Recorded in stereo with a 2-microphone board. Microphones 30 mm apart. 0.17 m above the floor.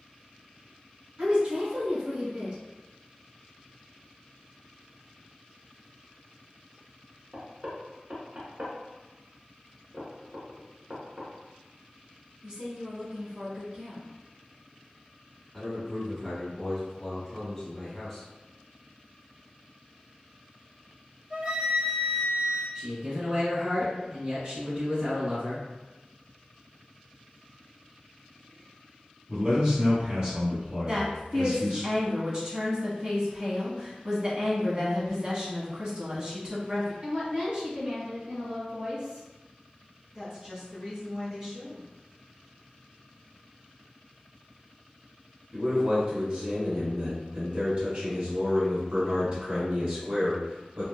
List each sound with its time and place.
1.2 s a woman speaking: 25° right (ahead or behind), 1.9 m
7.3 s knocking: 45° right (ahead or behind), 1.3 m
12.4 s a woman speaking: 30° right (ahead or behind), 1.1 m
15.5 s a man speaking: 5° left (ahead or behind), 1.0 m
21.3 s a flute: 45° right (ahead or behind), 1.0 m
22.8 s a man speaking: 40° right (ahead or behind), 1.5 m
29.3 s a man speaking: 30° right (ahead or behind), 1.7 m
30.9 s a woman speaking: 30° right (ahead or behind), 1.1 m
37.0 s a woman speaking: 35° right (ahead or behind), 1.9 m
40.1 s a woman speaking: 25° right (ahead or behind), 1.4 m
45.5 s a man speaking: 40° right (ahead or behind), 1.4 m